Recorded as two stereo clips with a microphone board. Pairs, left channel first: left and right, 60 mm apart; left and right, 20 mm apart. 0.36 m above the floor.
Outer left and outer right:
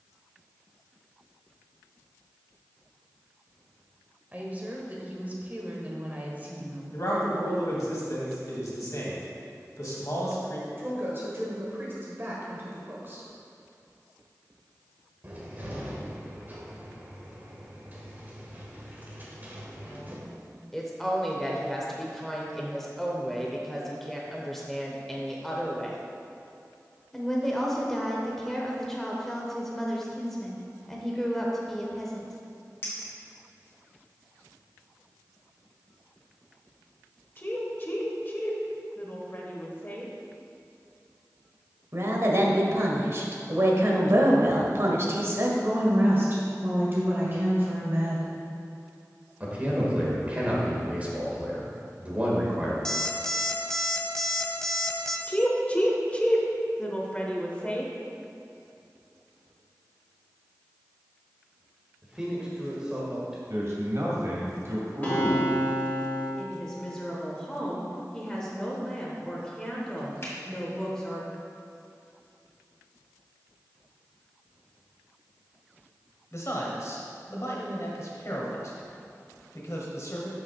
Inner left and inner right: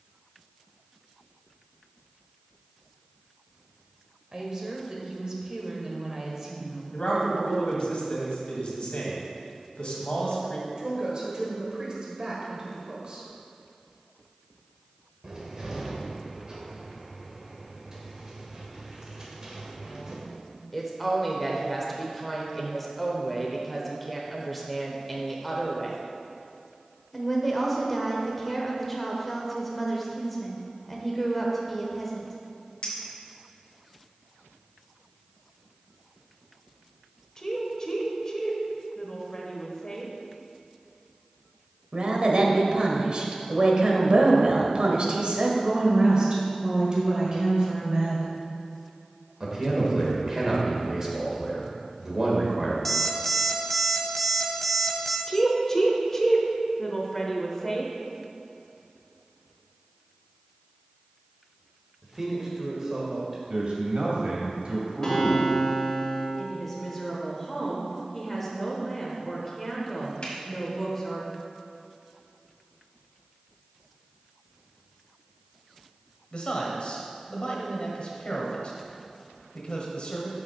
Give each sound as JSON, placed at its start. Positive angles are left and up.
{"t": 4.3, "sound": "a woman speaking", "side_deg": -25, "distance_m": 1.3}
{"t": 6.9, "sound": "a man speaking", "side_deg": 60, "distance_m": 2.0}
{"t": 10.7, "sound": "a woman speaking", "side_deg": -40, "distance_m": 1.5}
{"t": 15.2, "sound": "a cupboard door", "side_deg": -30, "distance_m": 1.4}
{"t": 20.7, "sound": "a woman speaking", "side_deg": 5, "distance_m": 0.8}
{"t": 27.1, "sound": "a woman speaking", "side_deg": 5, "distance_m": 1.1}
{"t": 32.8, "sound": "a clink", "side_deg": 40, "distance_m": 2.0}
{"t": 37.4, "sound": "a woman speaking", "side_deg": 35, "distance_m": 1.2}
{"t": 41.9, "sound": "a woman speaking", "side_deg": -45, "distance_m": 1.2}
{"t": 45.6, "sound": "a woman speaking", "side_deg": -40, "distance_m": 1.6}
{"t": 49.4, "sound": "a man speaking", "side_deg": -25, "distance_m": 1.6}
{"t": 52.9, "sound": "an alarm clock", "side_deg": 10, "distance_m": 0.7}
{"t": 55.3, "sound": "a woman speaking", "side_deg": 20, "distance_m": 0.9}
{"t": 62.0, "sound": "a man speaking", "side_deg": -15, "distance_m": 1.4}
{"t": 63.5, "sound": "a man speaking", "side_deg": -50, "distance_m": 2.5}
{"t": 65.0, "sound": "a guitar", "side_deg": 30, "distance_m": 1.6}
{"t": 66.4, "sound": "a woman speaking", "side_deg": 10, "distance_m": 1.1}
{"t": 70.2, "sound": "a finger snap", "side_deg": 45, "distance_m": 2.0}
{"t": 76.3, "sound": "a man speaking", "side_deg": 50, "distance_m": 1.4}